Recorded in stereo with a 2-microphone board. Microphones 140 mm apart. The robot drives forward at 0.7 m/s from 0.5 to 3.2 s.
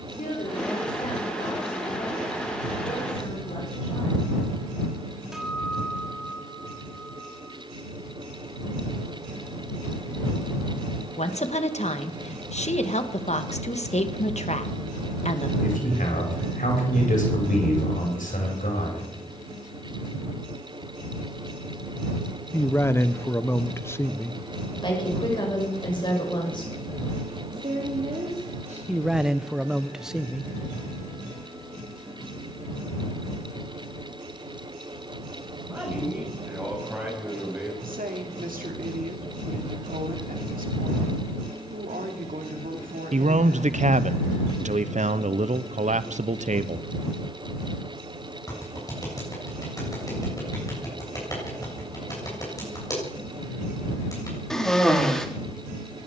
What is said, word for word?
Once upon a time, she had helped the fox to escape from a trap, and the If you have, how can you disbelieve on the Son of God? He ran in for a moment to see me. Thank you. Quick oven and serve at once. Is there any news? He ran in for a moment to see me. Honey, they all cried miserably. Say, Mister Idiot, put in your comment at this point. Who are you going to vote for? He roamed the cabin until he found a little collapsible table.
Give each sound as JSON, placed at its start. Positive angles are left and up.
{"t": 0.2, "sound": "a woman speaking", "side_deg": 70, "distance_m": 4.5}
{"t": 5.3, "sound": "a guitar", "side_deg": -5, "distance_m": 4.5}
{"t": 11.2, "sound": "a woman speaking", "side_deg": 55, "distance_m": 1.5}
{"t": 15.6, "sound": "a man speaking", "side_deg": 70, "distance_m": 5.5}
{"t": 22.5, "sound": "a man speaking", "side_deg": 15, "distance_m": 0.7}
{"t": 24.8, "sound": "a woman speaking", "side_deg": 35, "distance_m": 6.0}
{"t": 27.5, "sound": "a woman speaking", "side_deg": -55, "distance_m": 3.5}
{"t": 28.9, "sound": "a man speaking", "side_deg": -5, "distance_m": 0.6}
{"t": 35.6, "sound": "a man speaking", "side_deg": -10, "distance_m": 7.5}
{"t": 37.8, "sound": "a woman speaking", "side_deg": -80, "distance_m": 2.5}
{"t": 43.1, "sound": "a man speaking", "side_deg": -60, "distance_m": 0.7}
{"t": 48.5, "sound": "a clap", "side_deg": 25, "distance_m": 7.5}
{"t": 54.5, "sound": "a cough", "side_deg": 5, "distance_m": 3.5}